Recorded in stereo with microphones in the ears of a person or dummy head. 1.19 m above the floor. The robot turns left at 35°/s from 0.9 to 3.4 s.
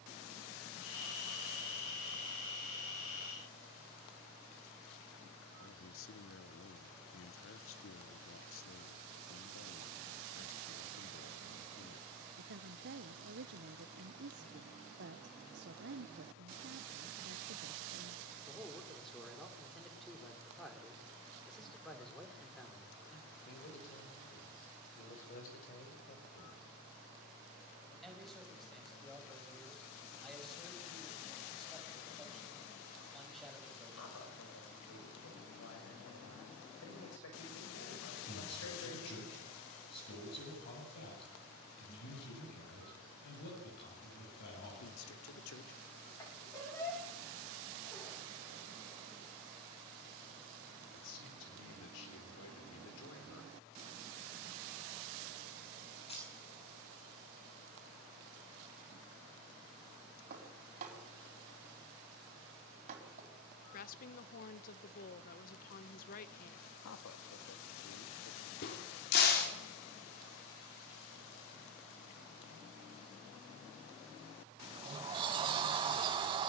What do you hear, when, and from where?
5.6 s a man speaking: 60° left (ahead or behind), 1.0 m
12.4 s a woman speaking: 60° right (ahead or behind), 1.0 m
18.4 s a man speaking: 5° left (ahead or behind), 4 m
23.3 s a man speaking: 50° left (ahead or behind), 7 m
27.9 s a man speaking: centre (ahead or behind), 6.5 m
34.0 s a man speaking: 75° left (ahead or behind), 7 m
38.3 s a man speaking: 60° left (ahead or behind), 9.5 m
44.8 s a man speaking: 85° left, 3 m
46.2 s a squeak: 20° left (ahead or behind), 9 m
50.9 s a man speaking: 75° left (ahead or behind), 4 m
56.1 s a camera shutter: 30° left (ahead or behind), 8 m
60.3 s dishes clattering: 40° right (ahead or behind), 4.5 m
63.7 s a woman speaking: 50° left (ahead or behind), 1.2 m
66.8 s a man speaking: 75° left (ahead or behind), 1.6 m
68.6 s a crack: 60° left (ahead or behind), 3.5 m
74.6 s a sliding door: 20° right (ahead or behind), 0.5 m